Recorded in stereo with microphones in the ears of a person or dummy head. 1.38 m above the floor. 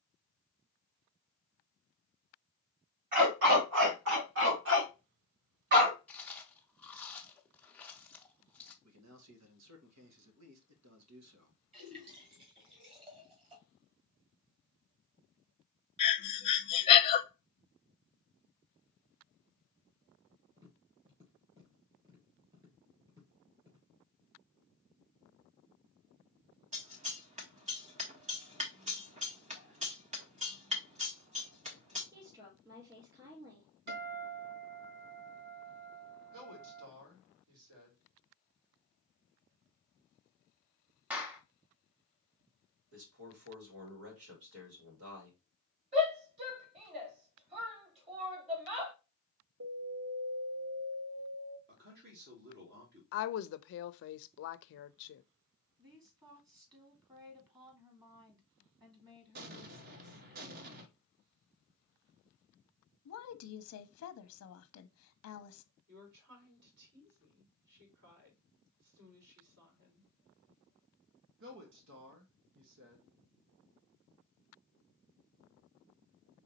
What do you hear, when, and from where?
3.1 s a dog barking: 40° right (ahead or behind), 1.9 m; by 6.0 s 50° right (ahead or behind), 4 m
6.1 s chewing: 10° left (ahead or behind), 0.7 m
8.8 s a man speaking: 80° right, 1.4 m
11.7 s a splash: 30° right (ahead or behind), 2.5 m
16.0 s breathing: 25° left (ahead or behind), 0.6 m
20.6 s tapping: 25° right (ahead or behind), 3 m
26.7 s scissors: 35° right (ahead or behind), 1.0 m
32.1 s a woman speaking: 25° right (ahead or behind), 3 m
33.9 s a guitar: 55° right (ahead or behind), 3.5 m
36.3 s a man speaking: 80° right, 3 m
41.1 s a clap: 5° right (ahead or behind), 0.7 m
42.9 s a man speaking: 80° right, 2.5 m
45.9 s a shout: 35° right (ahead or behind), 3 m
49.6 s an alarm: 60° right (ahead or behind), 1.6 m
51.7 s a man speaking: 55° right (ahead or behind), 2 m
53.1 s a woman speaking: 60° left (ahead or behind), 0.5 m
55.8 s a woman speaking: 20° right (ahead or behind), 2.0 m
59.3 s an explosion: 50° right (ahead or behind), 1.0 m
63.0 s a woman speaking: 80° left, 0.7 m
65.9 s a woman speaking: 65° right (ahead or behind), 4 m
71.4 s a man speaking: 55° right (ahead or behind), 1.0 m